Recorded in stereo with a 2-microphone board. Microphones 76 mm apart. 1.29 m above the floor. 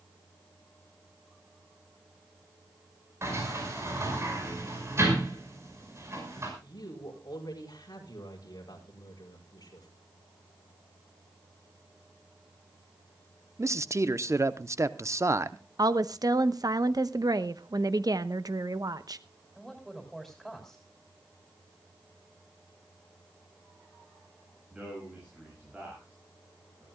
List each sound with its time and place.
3.2 s a sliding door: 40° right (ahead or behind), 5.5 m
6.6 s a woman speaking: 55° left (ahead or behind), 4.5 m
13.6 s a man speaking: 40° right (ahead or behind), 0.8 m
15.8 s a woman speaking: 55° right (ahead or behind), 0.8 m
19.6 s a man speaking: 5° right (ahead or behind), 3.5 m
24.7 s a man speaking: 10° right (ahead or behind), 8 m